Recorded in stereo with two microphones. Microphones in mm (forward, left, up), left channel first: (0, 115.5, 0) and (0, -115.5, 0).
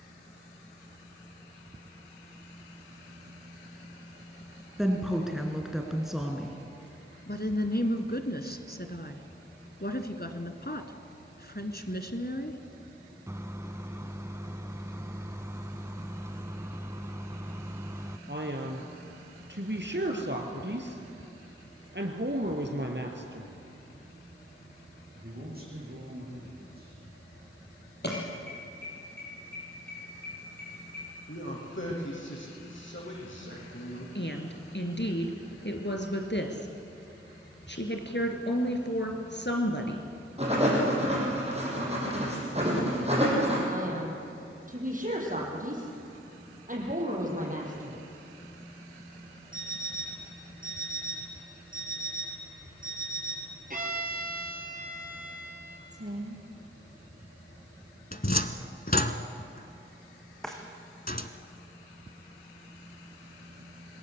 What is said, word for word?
Then Potan looked up and saw me. "But in the name of goodness," said I, "what have you got in the pot? French missionary?" "Ion, to be sure, Socrates, and Homer was my master." "He wants to go with it. We are thirty sisters, so exactly." And, indeed, it was but this. She had cared only for somebody. "Ion, to be sure, Socrates, and Homer was my master." Ten.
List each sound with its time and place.
4.8 s a woman speaking: centre (ahead or behind), 2.5 m
7.3 s a woman speaking: 45° left (ahead or behind), 1.8 m
13.3 s a microwave: 15° right (ahead or behind), 0.8 m
18.3 s a man speaking: 50° right (ahead or behind), 3 m
25.1 s a man speaking: 40° right (ahead or behind), 8.5 m
28.0 s an alarm: 45° left (ahead or behind), 5 m
31.3 s a man speaking: 55° left (ahead or behind), 8 m
34.1 s a woman speaking: 50° left (ahead or behind), 3 m
40.4 s writing: 25° right (ahead or behind), 7 m
43.7 s a man speaking: 35° right (ahead or behind), 5.5 m
49.5 s an alarm clock: 35° right (ahead or behind), 6 m
53.7 s a violin: 40° right (ahead or behind), 4 m
55.9 s a woman speaking: 50° right (ahead or behind), 3.5 m
58.1 s a cupboard door: 40° left (ahead or behind), 1.2 m
60.4 s a drawer: centre (ahead or behind), 4 m